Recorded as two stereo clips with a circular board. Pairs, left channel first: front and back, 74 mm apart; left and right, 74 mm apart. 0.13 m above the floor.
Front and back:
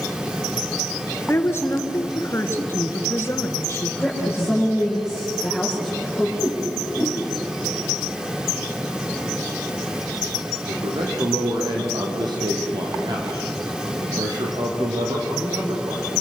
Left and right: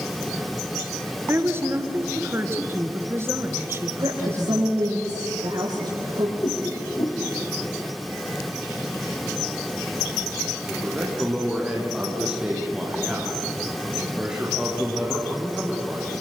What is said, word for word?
There was nothing for her to do but resign. She quit. If someone leaves the house, that's the lower end of the stage one. Pressure of the lever from the cover.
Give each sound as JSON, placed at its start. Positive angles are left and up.
{"t": 1.3, "sound": "a woman speaking", "azimuth_deg": -45, "distance_m": 2.5}
{"t": 4.0, "sound": "a woman speaking", "azimuth_deg": -95, "distance_m": 6.5}
{"t": 6.4, "sound": "a whoosh", "azimuth_deg": 90, "distance_m": 5.0}
{"t": 10.7, "sound": "a man speaking", "azimuth_deg": -170, "distance_m": 4.5}